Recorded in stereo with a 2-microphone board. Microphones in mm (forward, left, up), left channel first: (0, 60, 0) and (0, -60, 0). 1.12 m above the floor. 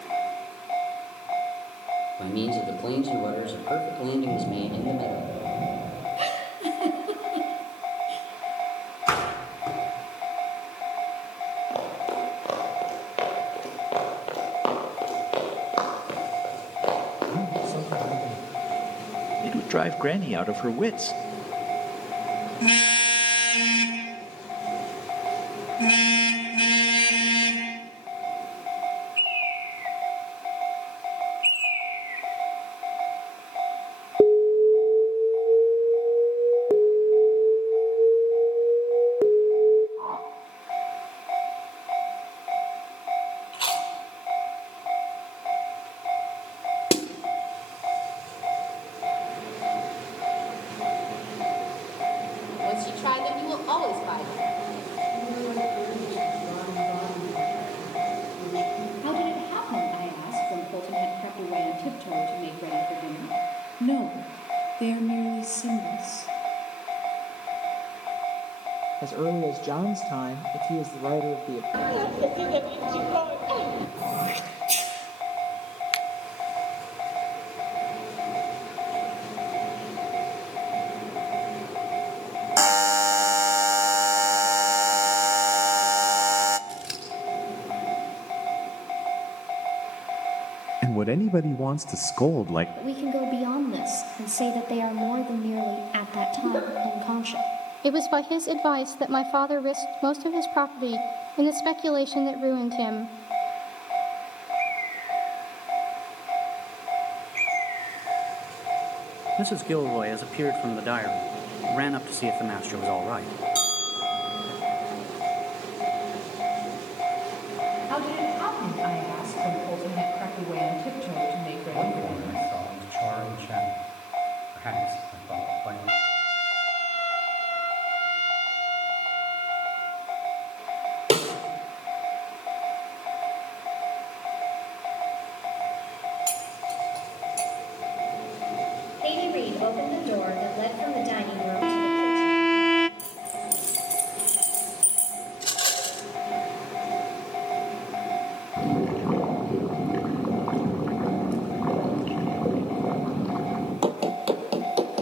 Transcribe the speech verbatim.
By means of the plains and waters, a perfect landing was made in the meadow. It would drive Granny out of her wits. Once you try them, you will always buy them. How did it happen, I asked, when Colton had crept away on tiptoe to make ready for dinner. No, they are merely symbols. As early as John's time, if he is the writer of the And what anybody wants to scold, like... We can go beyond this and say that they are more than merely, at that time, unconscious. It was by his advice that my father risked most of his property in the speculation that ruined him. Missus Gilroy, as appeared from the diary, ran up to see if the master was all right. How did it happen, I asked, when Colton had crept away on tiptoe to make ready for dinner. I saw him char and chat. Perhaps I thought by now. Lady Reed opened the door that led from the dining room to the kitchen.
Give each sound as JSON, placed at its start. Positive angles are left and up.
{"t": 2.2, "sound": "a man speaking", "side_deg": 50, "distance_m": 5.0}
{"t": 4.3, "sound": "an explosion", "side_deg": -70, "distance_m": 5.5}
{"t": 6.2, "sound": "a giggle", "side_deg": -60, "distance_m": 5.0}
{"t": 9.1, "sound": "a door slam", "side_deg": 25, "distance_m": 8.5}
{"t": 11.7, "sound": "running footsteps", "side_deg": 65, "distance_m": 9.5}
{"t": 17.3, "sound": "a man speaking", "side_deg": -80, "distance_m": 5.5}
{"t": 19.4, "sound": "a man speaking", "side_deg": 10, "distance_m": 1.2}
{"t": 22.6, "sound": "a car horn", "side_deg": 45, "distance_m": 3.5}
{"t": 29.2, "sound": "a bird", "side_deg": -25, "distance_m": 5.5}
{"t": 34.2, "sound": "an alarm", "side_deg": -20, "distance_m": 1.3}
{"t": 40.0, "sound": "a whoosh", "side_deg": -45, "distance_m": 1.1}
{"t": 43.5, "sound": "chewing", "side_deg": 45, "distance_m": 3.5}
{"t": 46.9, "sound": "a snare drum", "side_deg": 55, "distance_m": 1.5}
{"t": 52.6, "sound": "a woman speaking", "side_deg": 45, "distance_m": 4.0}
{"t": 55.1, "sound": "a woman speaking", "side_deg": 65, "distance_m": 6.5}
{"t": 59.0, "sound": "a woman speaking", "side_deg": 70, "distance_m": 3.0}
{"t": 63.8, "sound": "a woman speaking", "side_deg": 75, "distance_m": 2.0}
{"t": 69.0, "sound": "a woman speaking", "side_deg": -35, "distance_m": 0.9}
{"t": 71.7, "sound": "laughter", "side_deg": -55, "distance_m": 2.5}
{"t": 74.0, "sound": "throat clearing", "side_deg": -70, "distance_m": 6.0}
{"t": 75.9, "sound": "a finger snap", "side_deg": 50, "distance_m": 0.6}
{"t": 82.6, "sound": "a buzzer", "side_deg": -25, "distance_m": 0.9}
{"t": 86.7, "sound": "scissors", "side_deg": -5, "distance_m": 7.0}
{"t": 90.8, "sound": "a man speaking", "side_deg": 25, "distance_m": 0.5}
{"t": 92.8, "sound": "a woman speaking", "side_deg": -80, "distance_m": 2.5}
{"t": 96.4, "sound": "a giggle", "side_deg": 35, "distance_m": 8.0}
{"t": 97.8, "sound": "a woman speaking", "side_deg": -35, "distance_m": 0.8}
{"t": 104.6, "sound": "a bird", "side_deg": -80, "distance_m": 5.5}
{"t": 109.4, "sound": "a man speaking", "side_deg": -20, "distance_m": 1.1}
{"t": 113.5, "sound": "a bell", "side_deg": 40, "distance_m": 9.0}
{"t": 117.9, "sound": "a woman speaking", "side_deg": 0, "distance_m": 6.0}
{"t": 121.7, "sound": "a man speaking", "side_deg": -15, "distance_m": 7.0}
{"t": 125.9, "sound": "a trumpet", "side_deg": 70, "distance_m": 1.8}
{"t": 131.1, "sound": "a snare drum", "side_deg": -60, "distance_m": 3.0}
{"t": 136.3, "sound": "cutlery clinking", "side_deg": -35, "distance_m": 4.0}
{"t": 139.0, "sound": "a woman speaking", "side_deg": 85, "distance_m": 6.5}
{"t": 141.6, "sound": "a violin", "side_deg": 5, "distance_m": 0.6}
{"t": 143.0, "sound": "keys jangling", "side_deg": 70, "distance_m": 8.0}
{"t": 145.3, "sound": "a rattle", "side_deg": 45, "distance_m": 2.0}
{"t": 148.6, "sound": "boiling", "side_deg": 15, "distance_m": 10.0}
{"t": 153.8, "sound": "running footsteps", "side_deg": -50, "distance_m": 1.6}